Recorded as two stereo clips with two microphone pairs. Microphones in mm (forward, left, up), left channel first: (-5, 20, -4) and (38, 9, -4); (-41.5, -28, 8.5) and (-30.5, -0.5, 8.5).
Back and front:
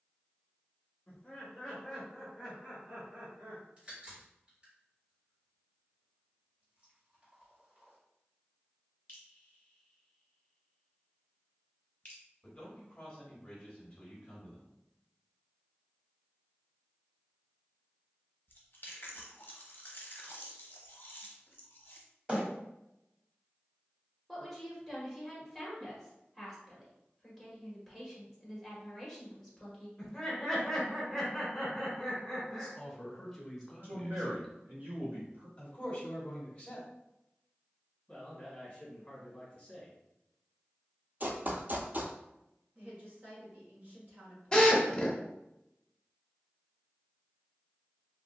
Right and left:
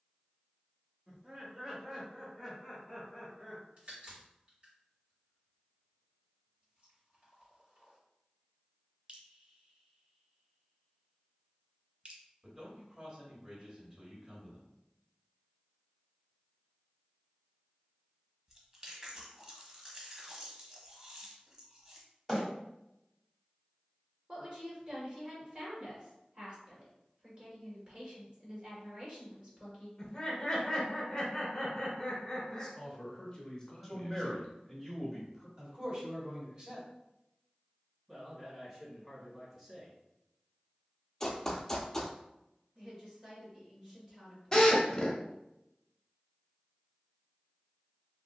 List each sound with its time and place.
1.1 s laughter: 115° left, 1.2 m; by 3.6 s 30° right, 1.3 m
3.8 s a crack: 35° left, 1.8 m
9.1 s dripping: 115° left, 1.5 m
12.4 s a man speaking: 115° left, 1.8 m
18.5 s chewing: 135° left, 0.8 m
22.3 s a bird: 25° right, 1.6 m
24.3 s a woman speaking: 80° left, 1.3 m
30.0 s laughter: 140° right, 1.4 m
32.5 s a man speaking: 115° right, 0.8 m
33.8 s a man speaking: 20° right, 1.8 m
35.6 s a man speaking: 100° left, 1.5 m
38.1 s a man speaking: 125° left, 1.4 m
41.2 s running footsteps: 45° right, 0.5 m
42.8 s a woman speaking: 10° left, 2.0 m
44.5 s a drill: 150° right, 0.8 m